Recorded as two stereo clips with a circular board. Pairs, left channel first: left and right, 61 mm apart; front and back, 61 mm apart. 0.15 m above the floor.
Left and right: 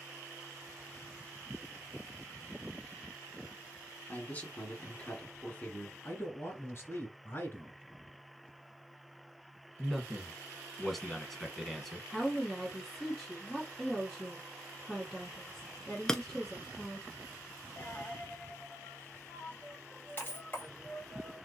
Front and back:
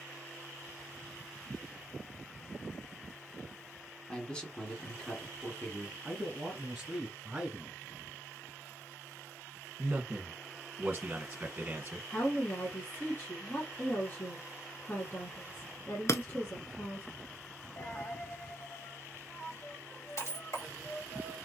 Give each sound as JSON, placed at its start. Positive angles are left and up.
{"t": 4.1, "sound": "a man speaking", "azimuth_deg": 60, "distance_m": 1.4}
{"t": 6.0, "sound": "a man speaking", "azimuth_deg": 100, "distance_m": 1.6}
{"t": 9.8, "sound": "a man speaking", "azimuth_deg": 175, "distance_m": 1.1}
{"t": 12.1, "sound": "a woman speaking", "azimuth_deg": 15, "distance_m": 1.2}
{"t": 16.1, "sound": "breaking glass", "azimuth_deg": 15, "distance_m": 0.5}
{"t": 17.8, "sound": "a dropped coin", "azimuth_deg": 35, "distance_m": 1.9}